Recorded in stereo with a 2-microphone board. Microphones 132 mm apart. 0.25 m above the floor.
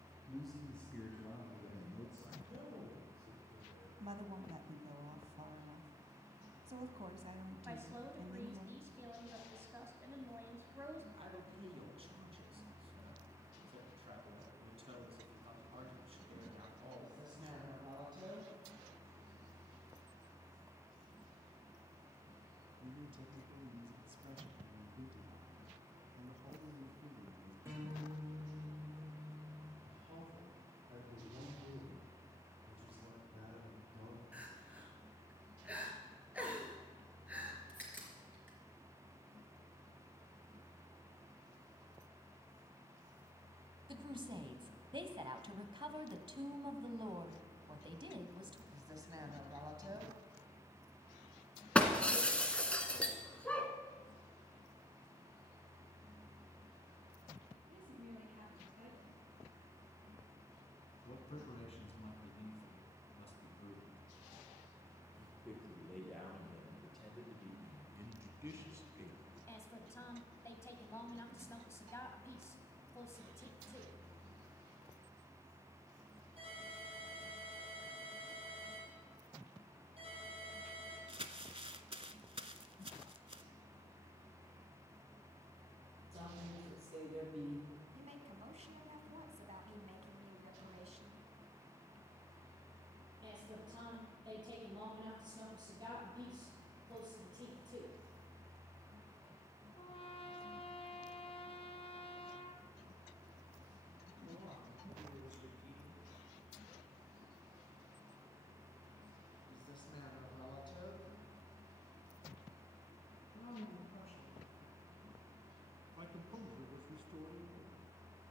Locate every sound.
0.3 s a man speaking: 5° right (ahead or behind), 1.6 m; by 2.4 s 20° left (ahead or behind), 3.5 m
2.5 s a man speaking: 45° right (ahead or behind), 7.5 m
4.0 s a woman speaking: 45° right (ahead or behind), 1.2 m
7.7 s a woman speaking: 15° right (ahead or behind), 1.4 m
11.1 s a man speaking: 45° right (ahead or behind), 2.5 m
17.0 s a woman speaking: 30° right (ahead or behind), 2.5 m
22.8 s a man speaking: 40° right (ahead or behind), 1.8 m
27.6 s a guitar: 20° right (ahead or behind), 5.5 m
29.8 s a man speaking: 45° right (ahead or behind), 8.5 m
34.3 s crying: 10° right (ahead or behind), 2.5 m
37.7 s a crack: 10° right (ahead or behind), 4 m
43.9 s a woman speaking: 35° right (ahead or behind), 1.4 m
48.7 s a woman speaking: 25° right (ahead or behind), 1.5 m
51.8 s breaking glass: 10° left (ahead or behind), 1.5 m
57.7 s a woman speaking: 75° right (ahead or behind), 5 m
61.0 s a man speaking: 45° left (ahead or behind), 3 m
65.2 s a man speaking: centre (ahead or behind), 4.5 m
67.6 s a man speaking: 20° right (ahead or behind), 2 m
69.5 s a woman speaking: 20° left (ahead or behind), 1.4 m
76.4 s a ringtone: 45° right (ahead or behind), 7 m
81.1 s crumpling: 45° right (ahead or behind), 0.7 m
86.1 s a man speaking: 50° right (ahead or behind), 7.5 m
87.9 s a woman speaking: 50° right (ahead or behind), 1.7 m
93.2 s a woman speaking: 30° right (ahead or behind), 7.5 m
99.7 s a trumpet: 40° left (ahead or behind), 1.7 m
104.2 s a man speaking: 65° right (ahead or behind), 4.5 m
109.5 s a woman speaking: 35° left (ahead or behind), 3 m
113.3 s a woman speaking: 50° left (ahead or behind), 2.5 m
116.0 s a man speaking: 35° right (ahead or behind), 1.9 m